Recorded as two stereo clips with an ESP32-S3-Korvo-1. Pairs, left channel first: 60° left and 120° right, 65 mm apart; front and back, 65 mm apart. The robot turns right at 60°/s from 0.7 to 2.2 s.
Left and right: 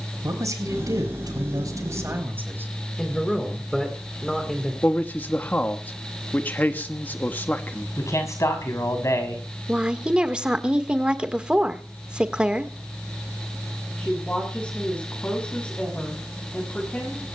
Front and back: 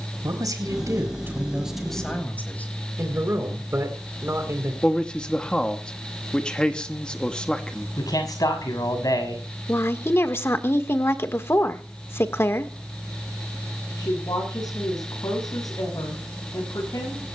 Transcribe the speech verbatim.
What was he to do between those two silences? In her room, but not in the... Or it is the heart which hastens or slackens. We can't stop here all day. Why, he never saw anything like it before, said Claire. She watches him as close as ever and pretends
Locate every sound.
0.2 s a man speaking: 155° right, 4.5 m; by 2.7 s 65° right, 4.5 m
3.0 s a man speaking: 140° left, 2.5 m
4.8 s a man speaking: 60° left, 1.1 m
8.0 s a man speaking: 20° left, 6 m
9.7 s a woman speaking: 50° right, 1.5 m
14.0 s a woman speaking: 10° right, 6.5 m